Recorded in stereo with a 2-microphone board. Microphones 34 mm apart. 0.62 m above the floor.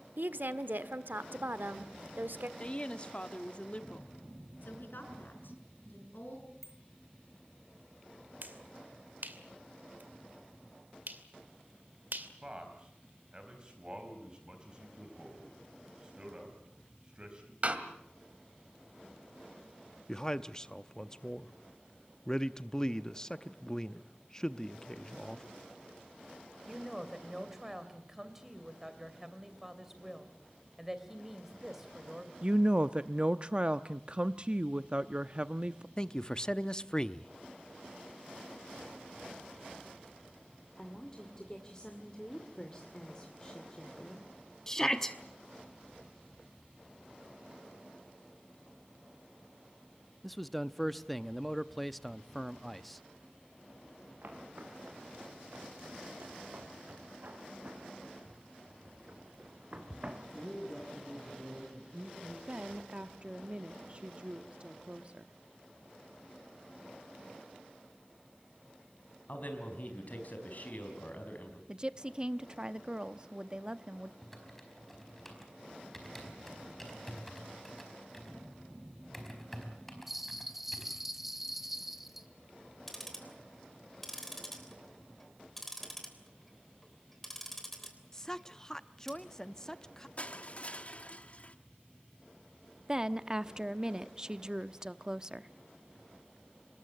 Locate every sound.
0.2 s a woman speaking: 70° right (ahead or behind), 1.3 m
2.6 s a woman speaking: 35° left (ahead or behind), 1.1 m
4.6 s a woman speaking: 70° left (ahead or behind), 6 m
6.6 s a bicycle bell: 5° right (ahead or behind), 7 m
8.4 s a finger snap: 65° right (ahead or behind), 2.5 m
12.4 s a man speaking: 25° right (ahead or behind), 4.5 m
17.6 s a door slam: 40° right (ahead or behind), 1.9 m
20.1 s a man speaking: 20° left (ahead or behind), 0.6 m
26.6 s a woman speaking: 10° right (ahead or behind), 2.5 m
32.4 s a woman speaking: 30° right (ahead or behind), 0.6 m
36.0 s a man speaking: 25° left (ahead or behind), 0.6 m
40.8 s a woman speaking: 20° left (ahead or behind), 2 m
44.7 s a shout: 15° left (ahead or behind), 0.9 m
50.2 s a man speaking: 5° left (ahead or behind), 0.5 m
54.2 s footsteps: 65° right (ahead or behind), 6 m; by 60.2 s 25° right (ahead or behind), 2.5 m
60.3 s a man speaking: centre (ahead or behind), 6.5 m
62.5 s a woman speaking: 35° right (ahead or behind), 0.9 m
69.3 s a man speaking: 50° left (ahead or behind), 4.5 m
71.7 s a woman speaking: 25° right (ahead or behind), 0.8 m
74.2 s typing on a keyboard: 5° left (ahead or behind), 4.5 m
80.1 s a bell: 5° right (ahead or behind), 1.6 m
82.9 s ticking: 10° left (ahead or behind), 3.5 m
88.1 s a woman speaking: 20° left (ahead or behind), 0.6 m
90.2 s crushing: 40° left (ahead or behind), 1.2 m
92.9 s a woman speaking: 20° right (ahead or behind), 0.8 m